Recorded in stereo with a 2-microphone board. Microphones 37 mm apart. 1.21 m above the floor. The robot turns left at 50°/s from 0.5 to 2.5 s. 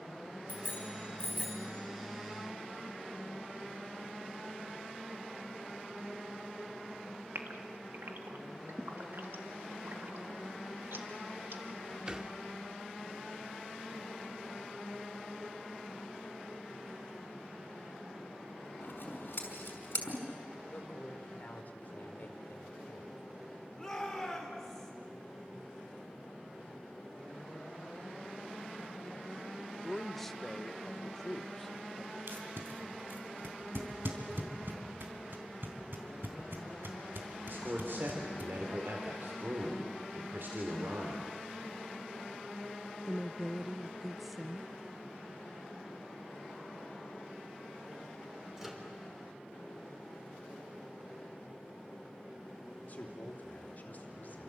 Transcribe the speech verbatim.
Stay of the troops. Scored second today by F X Boom and Christina Ryan. The nobility of good sin. Sir Walter had just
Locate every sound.
0.5 s a bicycle bell: 55° left (ahead or behind), 3.5 m; by 1.6 s centre (ahead or behind), 3.5 m
7.3 s a gasp: 80° right, 1.7 m
12.1 s a thud: 25° right (ahead or behind), 1.2 m
18.8 s scissors: 80° left, 5 m
20.7 s a woman speaking: 50° left (ahead or behind), 4 m
23.8 s a shout: 15° left (ahead or behind), 4.5 m
29.8 s a man speaking: 10° left (ahead or behind), 0.8 m
32.3 s tape being pulled: 75° right (ahead or behind), 4 m
37.5 s a man speaking: 85° right, 3 m
43.0 s a woman speaking: 5° right (ahead or behind), 0.6 m
48.6 s a microwave: 15° right (ahead or behind), 3.5 m
52.9 s a man speaking: 50° left (ahead or behind), 3 m